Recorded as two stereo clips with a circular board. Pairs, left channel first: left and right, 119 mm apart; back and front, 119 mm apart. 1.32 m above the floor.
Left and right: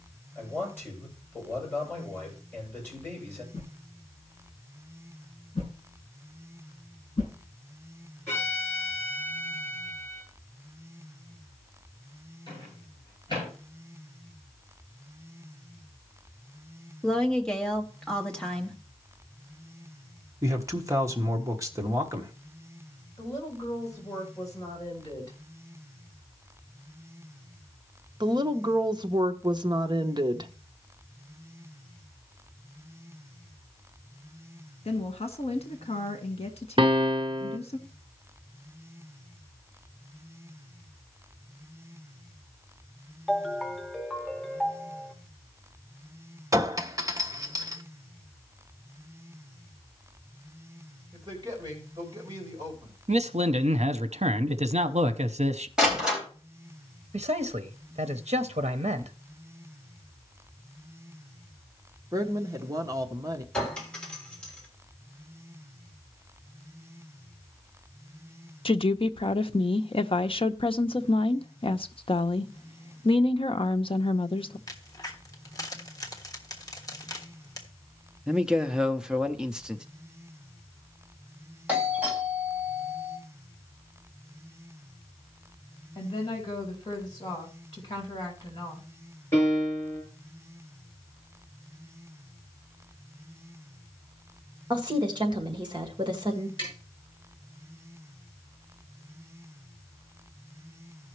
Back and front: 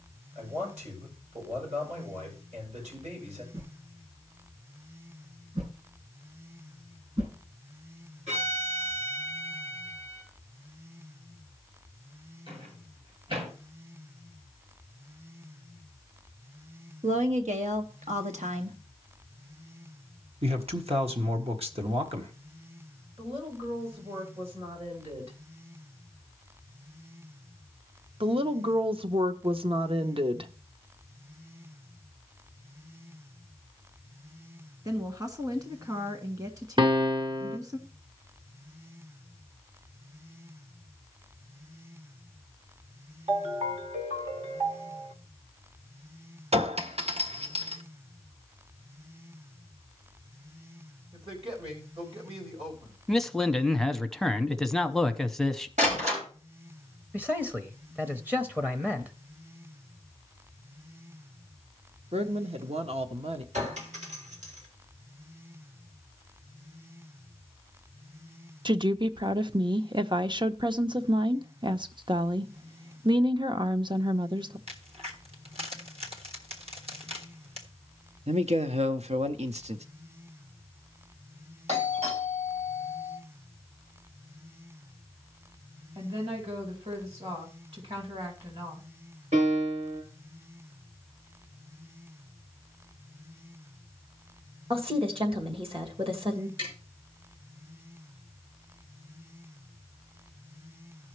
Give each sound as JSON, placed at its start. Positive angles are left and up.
{"t": 0.3, "sound": "a man speaking", "azimuth_deg": 15, "distance_m": 7.5}
{"t": 3.5, "sound": "a whoosh", "azimuth_deg": 40, "distance_m": 5.5}
{"t": 8.3, "sound": "a violin", "azimuth_deg": 20, "distance_m": 9.0}
{"t": 12.5, "sound": "a microwave", "azimuth_deg": 40, "distance_m": 8.5}
{"t": 17.0, "sound": "a woman speaking", "azimuth_deg": 5, "distance_m": 1.3}
{"t": 20.4, "sound": "a man speaking", "azimuth_deg": -25, "distance_m": 1.2}
{"t": 23.2, "sound": "a woman speaking", "azimuth_deg": 30, "distance_m": 4.5}
{"t": 28.2, "sound": "a woman speaking", "azimuth_deg": -40, "distance_m": 0.8}
{"t": 34.9, "sound": "a woman speaking", "azimuth_deg": 60, "distance_m": 1.5}
{"t": 36.8, "sound": "a piano", "azimuth_deg": -45, "distance_m": 0.7}
{"t": 43.3, "sound": "a ringtone", "azimuth_deg": 0, "distance_m": 1.7}
{"t": 46.5, "sound": "a clink", "azimuth_deg": -30, "distance_m": 0.8}
{"t": 51.1, "sound": "a man speaking", "azimuth_deg": -35, "distance_m": 3.5}
{"t": 53.1, "sound": "a man speaking", "azimuth_deg": -95, "distance_m": 0.7}
{"t": 55.8, "sound": "a door slam", "azimuth_deg": -5, "distance_m": 4.0}
{"t": 57.1, "sound": "a man speaking", "azimuth_deg": -75, "distance_m": 0.8}
{"t": 62.1, "sound": "a woman speaking", "azimuth_deg": -30, "distance_m": 0.9}
{"t": 63.5, "sound": "a clink", "azimuth_deg": 10, "distance_m": 3.0}
{"t": 68.7, "sound": "a woman speaking", "azimuth_deg": 50, "distance_m": 0.6}
{"t": 74.7, "sound": "a crack", "azimuth_deg": 30, "distance_m": 1.4}
{"t": 78.3, "sound": "a man speaking", "azimuth_deg": -5, "distance_m": 0.7}
{"t": 81.7, "sound": "a doorbell", "azimuth_deg": -10, "distance_m": 2.5}
{"t": 86.0, "sound": "a woman speaking", "azimuth_deg": 35, "distance_m": 4.5}
{"t": 89.3, "sound": "a piano", "azimuth_deg": 20, "distance_m": 7.5}
{"t": 94.7, "sound": "a woman speaking", "azimuth_deg": -40, "distance_m": 1.8}
{"t": 96.6, "sound": "tapping", "azimuth_deg": 40, "distance_m": 6.5}